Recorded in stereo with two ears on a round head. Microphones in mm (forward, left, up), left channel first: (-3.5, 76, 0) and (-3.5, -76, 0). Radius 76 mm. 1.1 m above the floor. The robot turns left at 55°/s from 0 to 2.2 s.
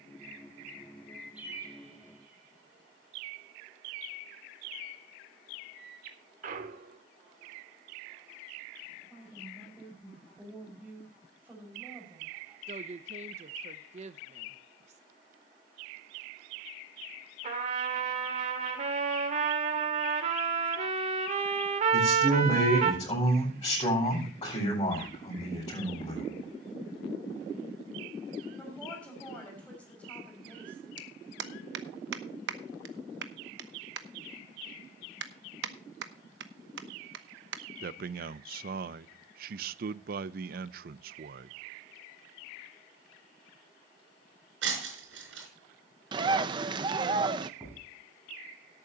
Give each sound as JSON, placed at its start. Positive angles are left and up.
{"t": 1.1, "sound": "a bird", "side_deg": 5, "distance_m": 1.6}
{"t": 6.4, "sound": "a clunk", "side_deg": -50, "distance_m": 1.0}
{"t": 9.1, "sound": "a woman speaking", "side_deg": -10, "distance_m": 5.5}
{"t": 12.7, "sound": "a woman speaking", "side_deg": -40, "distance_m": 0.6}
{"t": 17.4, "sound": "a trumpet", "side_deg": -45, "distance_m": 2.0}
{"t": 21.9, "sound": "a man speaking", "side_deg": 30, "distance_m": 6.0}
{"t": 28.6, "sound": "a woman speaking", "side_deg": 10, "distance_m": 6.5}
{"t": 31.0, "sound": "a clap", "side_deg": -75, "distance_m": 1.1}
{"t": 37.8, "sound": "a man speaking", "side_deg": -55, "distance_m": 0.6}
{"t": 44.6, "sound": "breaking glass", "side_deg": -85, "distance_m": 5.0}
{"t": 46.1, "sound": "a bird", "side_deg": -25, "distance_m": 0.6}
{"t": 47.6, "sound": "a thud", "side_deg": -10, "distance_m": 3.5}